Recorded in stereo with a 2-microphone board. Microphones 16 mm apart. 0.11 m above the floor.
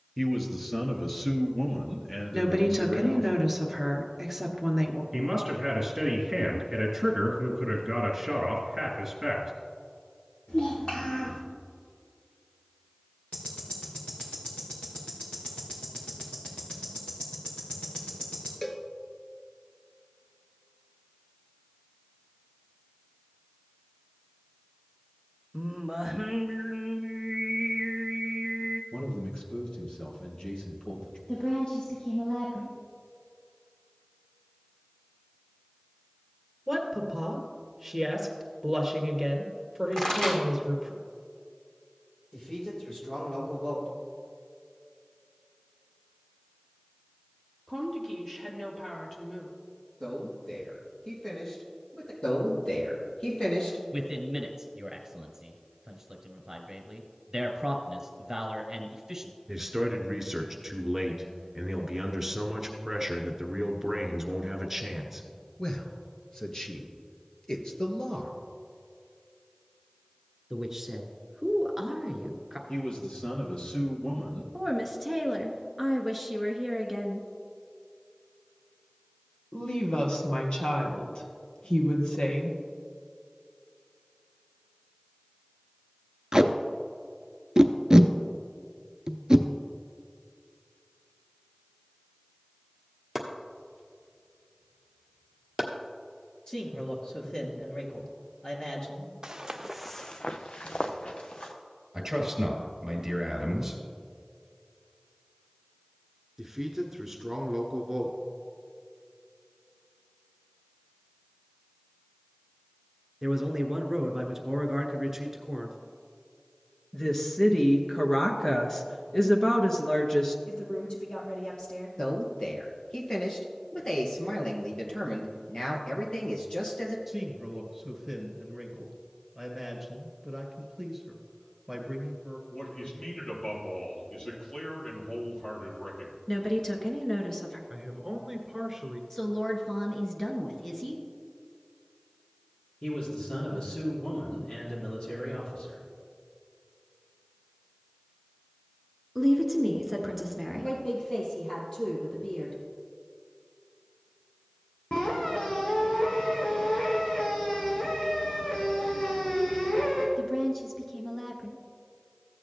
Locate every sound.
0.2 s a man speaking: 10° left (ahead or behind), 1.5 m
2.3 s a woman speaking: 10° right (ahead or behind), 1.4 m
5.1 s a man speaking: 25° right (ahead or behind), 1.8 m
10.5 s a child speaking: 75° left (ahead or behind), 4 m
13.3 s ticking: 75° left (ahead or behind), 2.5 m
18.6 s a cowbell: 15° left (ahead or behind), 0.9 m
25.5 s singing: centre (ahead or behind), 1.1 m
28.9 s a man speaking: 55° left (ahead or behind), 2.5 m
31.3 s a woman speaking: 70° left (ahead or behind), 3.5 m
36.7 s a woman speaking: 5° right (ahead or behind), 1.8 m
39.9 s a pop: 45° left (ahead or behind), 2.5 m
42.3 s a man speaking: 40° left (ahead or behind), 4 m
47.7 s a woman speaking: 20° left (ahead or behind), 3 m
50.0 s a man speaking: 35° left (ahead or behind), 4 m
52.2 s a man speaking: 55° left (ahead or behind), 3.5 m
53.9 s a man speaking: 25° right (ahead or behind), 1.4 m
59.5 s a man speaking: 15° right (ahead or behind), 1.2 m
65.6 s a man speaking: 40° left (ahead or behind), 1.5 m
70.5 s a man speaking: 15° right (ahead or behind), 1.2 m
72.7 s a man speaking: 55° left (ahead or behind), 2.5 m
74.5 s a woman speaking: 10° left (ahead or behind), 1.2 m
79.5 s a woman speaking: 60° left (ahead or behind), 2.0 m
86.3 s tape being pulled: 40° right (ahead or behind), 0.6 m
93.2 s chopping: 5° right (ahead or behind), 1.2 m
96.5 s a man speaking: 45° left (ahead or behind), 2.5 m
99.2 s footsteps: 35° right (ahead or behind), 0.9 m; by 101.5 s 80° left, 1.9 m
101.9 s a man speaking: 15° right (ahead or behind), 2 m
106.4 s a man speaking: 20° right (ahead or behind), 1.2 m
113.2 s a man speaking: 25° right (ahead or behind), 1.1 m
116.9 s a woman speaking: 25° left (ahead or behind), 1.1 m
120.5 s a woman speaking: 60° left (ahead or behind), 3 m
122.0 s a man speaking: 45° left (ahead or behind), 2 m
127.1 s a man speaking: 10° right (ahead or behind), 1.8 m
132.5 s a man speaking: 55° left (ahead or behind), 3 m
136.3 s a woman speaking: 25° left (ahead or behind), 1.4 m
137.7 s a man speaking: 25° right (ahead or behind), 1.2 m
139.1 s a woman speaking: 25° left (ahead or behind), 1.5 m
142.8 s a man speaking: 70° left (ahead or behind), 4 m
149.2 s a woman speaking: 10° right (ahead or behind), 1.3 m
150.6 s a woman speaking: 40° left (ahead or behind), 3 m
154.9 s a squeak: 80° left, 2.5 m
160.2 s a woman speaking: 20° left (ahead or behind), 1.7 m